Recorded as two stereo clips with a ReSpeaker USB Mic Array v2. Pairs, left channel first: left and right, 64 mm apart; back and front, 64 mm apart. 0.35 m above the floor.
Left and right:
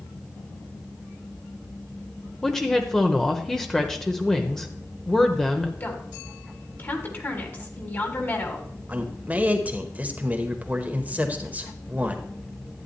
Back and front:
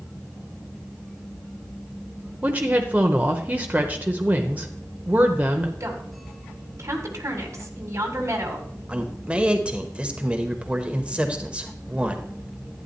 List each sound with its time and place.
2.4 s a woman speaking: 15° left, 0.8 m
5.8 s a woman speaking: 40° left, 1.8 m
8.9 s a man speaking: 55° right, 1.1 m